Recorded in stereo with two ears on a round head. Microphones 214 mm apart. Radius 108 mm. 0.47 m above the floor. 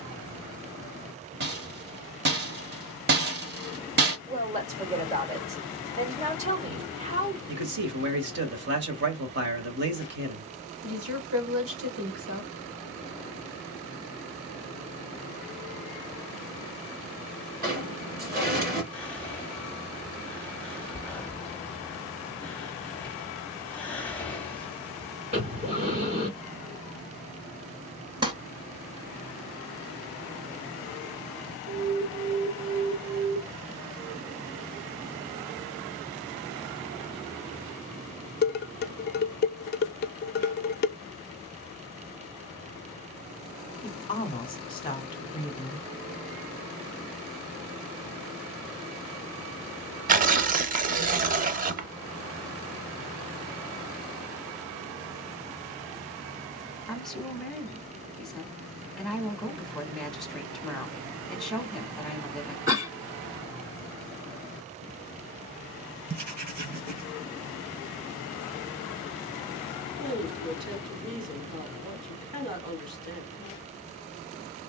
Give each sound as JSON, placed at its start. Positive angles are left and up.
{"t": 1.4, "sound": "a rattle", "side_deg": -45, "distance_m": 1.6}
{"t": 4.3, "sound": "a woman speaking", "side_deg": -30, "distance_m": 1.9}
{"t": 7.5, "sound": "a man speaking", "side_deg": -45, "distance_m": 1.6}
{"t": 10.8, "sound": "a woman speaking", "side_deg": -65, "distance_m": 2.5}
{"t": 17.6, "sound": "a sliding door", "side_deg": -40, "distance_m": 1.9}
{"t": 18.9, "sound": "whispering", "side_deg": 5, "distance_m": 1.0}
{"t": 25.3, "sound": "breathing", "side_deg": -25, "distance_m": 1.7}
{"t": 28.2, "sound": "crumpling", "side_deg": -20, "distance_m": 1.2}
{"t": 31.7, "sound": "an alarm", "side_deg": -55, "distance_m": 3.0}
{"t": 38.4, "sound": "dishes clattering", "side_deg": 45, "distance_m": 0.5}
{"t": 43.8, "sound": "a woman speaking", "side_deg": 20, "distance_m": 1.1}
{"t": 50.1, "sound": "tearing paper", "side_deg": -35, "distance_m": 0.6}
{"t": 56.9, "sound": "a woman speaking", "side_deg": 0, "distance_m": 1.2}
{"t": 62.7, "sound": "a cough", "side_deg": -15, "distance_m": 1.1}
{"t": 66.1, "sound": "writing", "side_deg": -45, "distance_m": 1.5}
{"t": 70.0, "sound": "a woman speaking", "side_deg": -20, "distance_m": 2.5}